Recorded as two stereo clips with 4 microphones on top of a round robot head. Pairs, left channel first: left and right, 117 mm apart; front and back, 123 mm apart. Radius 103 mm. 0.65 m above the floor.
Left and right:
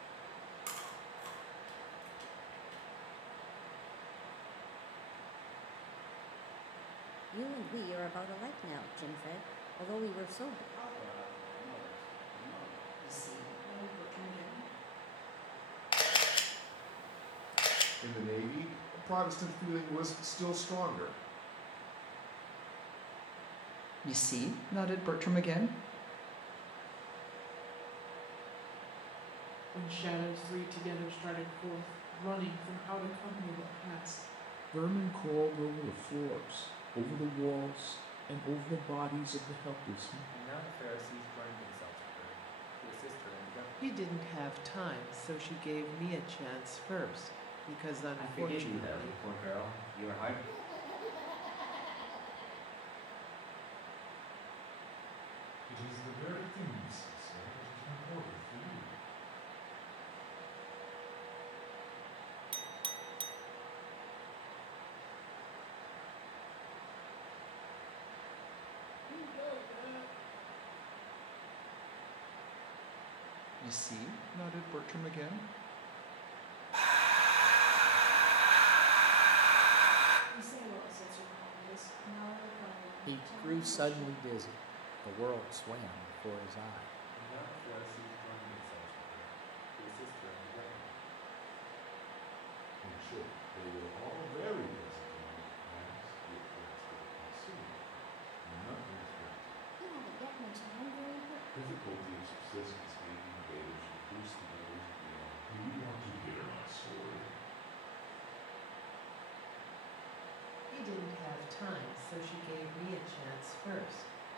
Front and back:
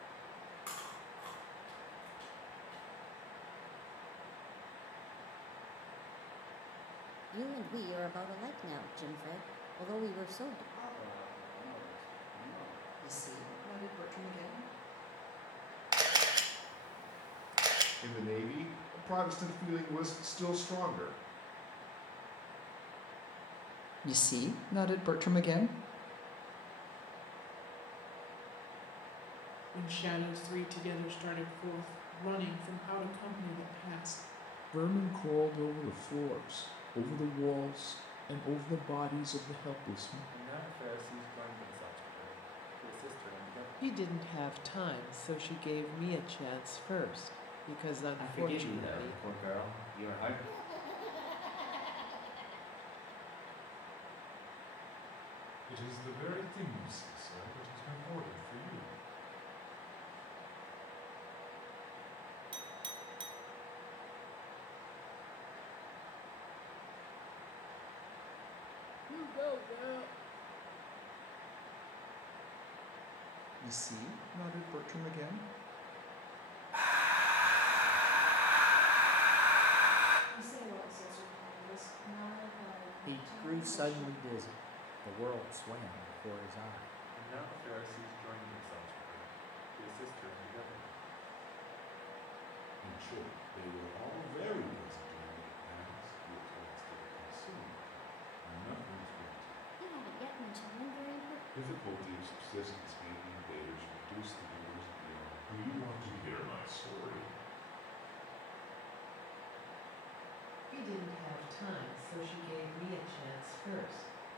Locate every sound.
0.7 s chewing: 80° right, 1.6 m
7.3 s a woman speaking: 140° left, 0.6 m
10.7 s a man speaking: 25° right, 1.2 m
13.0 s a woman speaking: 65° left, 2 m
15.9 s a camera shutter: 130° left, 0.6 m
18.0 s a man speaking: 100° right, 1.0 m
24.0 s a woman speaking: 10° left, 0.7 m
29.7 s a woman speaking: 10° right, 1.3 m
34.7 s a woman speaking: 30° right, 0.6 m
40.3 s a man speaking: 140° left, 1.4 m
43.8 s a woman speaking: straight ahead, 0.6 m
48.2 s a man speaking: 10° right, 1.8 m
50.4 s laughter: 35° left, 1.9 m
55.7 s a man speaking: 50° left, 3 m
62.5 s a clink: 135° right, 0.6 m
69.1 s a child speaking: 60° left, 0.5 m
73.6 s a woman speaking: 160° right, 0.8 m
76.7 s breathing: 105° right, 0.9 m
80.3 s a woman speaking: 80° right, 2 m
83.1 s a man speaking: 125° right, 0.6 m
87.2 s a man speaking: 100° left, 1.9 m
92.8 s a man speaking: 10° right, 2 m
99.8 s a woman speaking: 40° right, 0.9 m
101.5 s a man speaking: 25° left, 1.9 m
105.5 s a man speaking: 70° left, 3 m
110.7 s a woman speaking: 155° right, 3.5 m